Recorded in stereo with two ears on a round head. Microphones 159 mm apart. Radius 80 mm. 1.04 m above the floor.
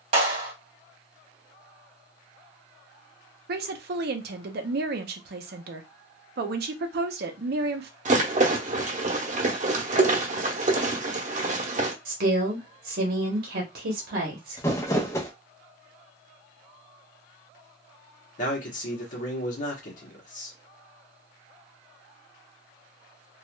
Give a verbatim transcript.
Grace had fully intended that Miriam should play center, but when she proposed it, Miriam... Still, Simeon kept his place. Now he could see that the ring was not continuous.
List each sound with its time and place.
0.1 s a clap: 35° right (ahead or behind), 1.3 m
3.5 s a woman speaking: 60° right (ahead or behind), 0.6 m
8.1 s a rattle: 45° right (ahead or behind), 0.8 m
12.1 s a woman speaking: 55° right (ahead or behind), 0.9 m
14.6 s crumpling: 15° left (ahead or behind), 0.7 m
18.4 s a man speaking: 45° left (ahead or behind), 0.9 m